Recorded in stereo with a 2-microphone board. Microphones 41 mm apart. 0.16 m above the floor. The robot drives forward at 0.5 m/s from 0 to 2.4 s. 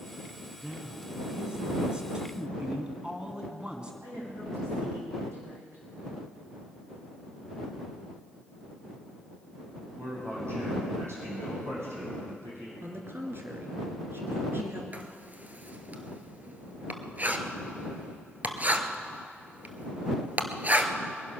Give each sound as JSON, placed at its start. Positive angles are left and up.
{"t": 0.6, "sound": "a man speaking", "side_deg": -15, "distance_m": 2.0}
{"t": 4.0, "sound": "a woman speaking", "side_deg": -85, "distance_m": 8.0}
{"t": 10.0, "sound": "a man speaking", "side_deg": -75, "distance_m": 6.0}
{"t": 12.8, "sound": "a woman speaking", "side_deg": -60, "distance_m": 2.5}
{"t": 14.9, "sound": "writing", "side_deg": -40, "distance_m": 1.0}